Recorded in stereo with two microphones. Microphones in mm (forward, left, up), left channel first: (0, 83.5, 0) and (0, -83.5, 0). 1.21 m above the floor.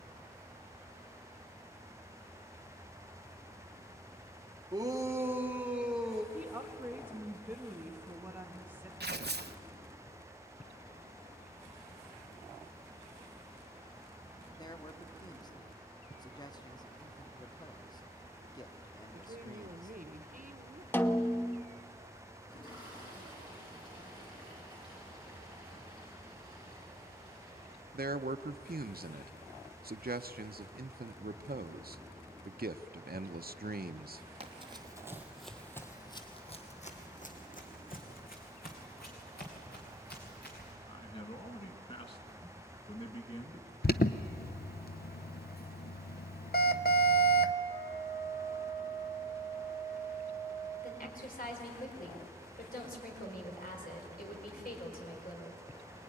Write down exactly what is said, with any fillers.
Ooh! The upgrades means bitterly for what I have said. There were the clues. Suggestions and propose. Gift and between you and me. There were perfumes in it, suggestions of infinite repose, the gift of endless dreams. I had already passed them when they began to... Then exercise me quickly, but don't sprinkle me with acid. It would be fatal to my glimmer.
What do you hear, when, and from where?
4.7 s a shout: 25° right (ahead or behind), 1.2 m; by 6.2 s 5° right (ahead or behind), 2 m
6.3 s a woman speaking: 10° right (ahead or behind), 2 m
9.0 s tearing paper: 80° right, 0.7 m
14.6 s a man speaking: 25° left (ahead or behind), 0.9 m
19.1 s a woman speaking: 55° right (ahead or behind), 1.0 m
20.9 s a snare drum: 10° left (ahead or behind), 0.7 m
22.4 s a toilet flushing: 30° left (ahead or behind), 10 m
27.9 s a man speaking: 65° right (ahead or behind), 0.6 m
34.4 s running footsteps: 35° right (ahead or behind), 1.8 m; by 40.7 s 75° left (ahead or behind), 6 m
40.9 s a man speaking: 35° left (ahead or behind), 2 m
43.8 s an alarm: 70° left (ahead or behind), 0.6 m
47.6 s a flute: 5° left (ahead or behind), 9.5 m
50.8 s a woman speaking: 60° left (ahead or behind), 4 m